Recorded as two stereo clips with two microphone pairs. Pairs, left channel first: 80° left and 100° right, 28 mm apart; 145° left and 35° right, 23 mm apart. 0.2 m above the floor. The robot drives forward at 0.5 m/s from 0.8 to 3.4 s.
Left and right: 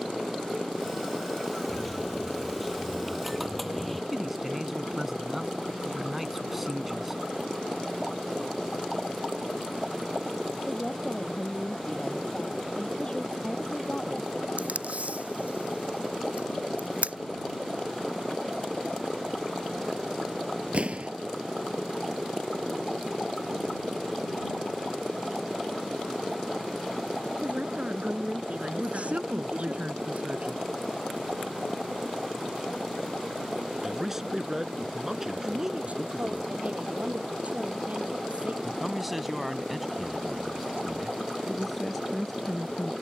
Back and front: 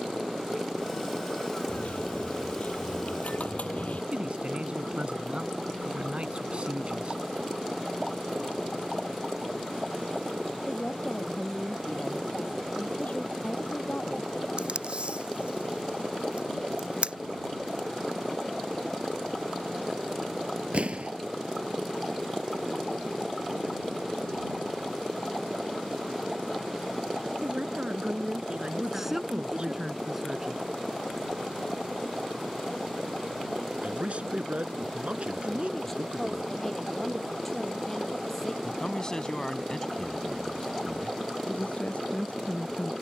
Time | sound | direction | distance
1.7 | a microwave | 165° left | ?
4.1 | a man speaking | 20° right | ?
10.7 | a woman speaking | 135° left | ?
14.6 | tape being pulled | 70° right | ?
20.7 | an explosion | 65° right | ?
27.4 | a woman speaking | 70° right | ?
28.8 | a woman speaking | 105° right | ?
33.8 | a man speaking | 30° right | ?
35.5 | a woman speaking | 135° right | ?
38.6 | a man speaking | 175° left | ?
41.5 | a woman speaking | 165° left | ?